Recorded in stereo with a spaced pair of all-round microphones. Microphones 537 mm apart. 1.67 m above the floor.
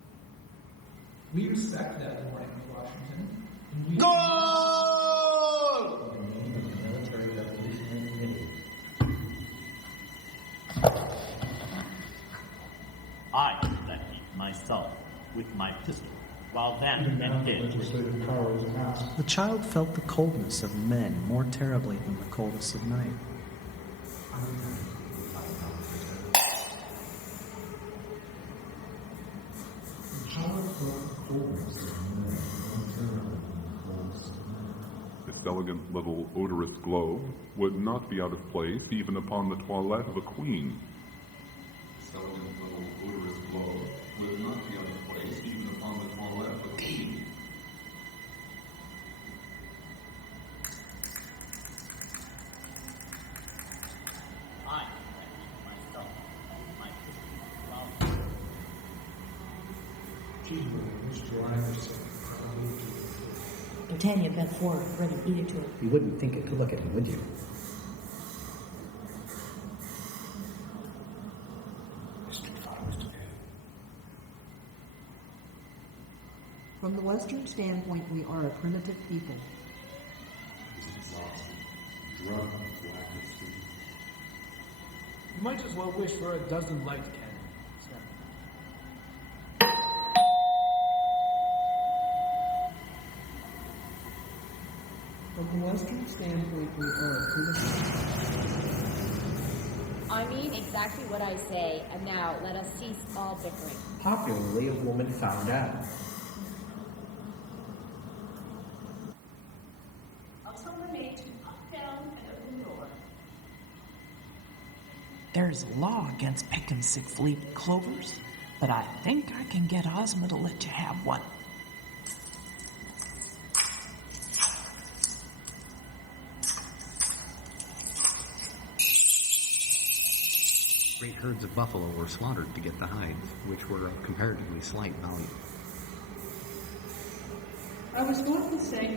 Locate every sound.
1.3 s a man speaking: 20° left (ahead or behind), 5.5 m
4.0 s a shout: 80° right, 1.5 m
6.0 s a man speaking: 80° left, 4 m
9.0 s a thud: 10° left (ahead or behind), 2.0 m
13.3 s a man speaking: 45° left (ahead or behind), 1.2 m
16.9 s a man speaking: 15° left (ahead or behind), 4 m
19.2 s a man speaking: centre (ahead or behind), 1.1 m
24.3 s a man speaking: 80° left, 7 m
26.3 s breaking glass: 50° left (ahead or behind), 5.5 m
30.1 s a man speaking: 40° right (ahead or behind), 7 m
35.3 s a man speaking: 5° left (ahead or behind), 0.7 m
42.0 s a man speaking: 50° left (ahead or behind), 5 m
46.8 s whispering: 50° right (ahead or behind), 2.5 m
50.6 s cutlery clinking: 5° right (ahead or behind), 3.5 m
54.6 s a man speaking: 80° left, 1.6 m
58.0 s a thud: 60° left (ahead or behind), 5.5 m
60.4 s a man speaking: 35° right (ahead or behind), 4.5 m
63.9 s a woman speaking: 15° right (ahead or behind), 1.8 m
65.8 s a man speaking: 15° right (ahead or behind), 1.4 m
72.3 s whispering: 45° right (ahead or behind), 1.7 m
76.8 s a woman speaking: 35° right (ahead or behind), 0.6 m
80.7 s a man speaking: 20° left (ahead or behind), 3.5 m
85.3 s a man speaking: 10° left (ahead or behind), 1.3 m
89.6 s a doorbell: 5° right (ahead or behind), 0.5 m
95.4 s a woman speaking: 20° left (ahead or behind), 1.3 m
96.8 s an explosion: 65° left (ahead or behind), 8 m
100.1 s a woman speaking: 10° left (ahead or behind), 0.9 m
104.0 s a man speaking: 15° left (ahead or behind), 2 m
110.4 s a woman speaking: 80° left, 8.5 m
115.3 s a woman speaking: 45° right (ahead or behind), 0.6 m
122.1 s tearing paper: 35° right (ahead or behind), 1.9 m
128.8 s a drill: 50° left (ahead or behind), 3.5 m
131.0 s a man speaking: 35° left (ahead or behind), 0.5 m
137.9 s a woman speaking: 15° left (ahead or behind), 3.5 m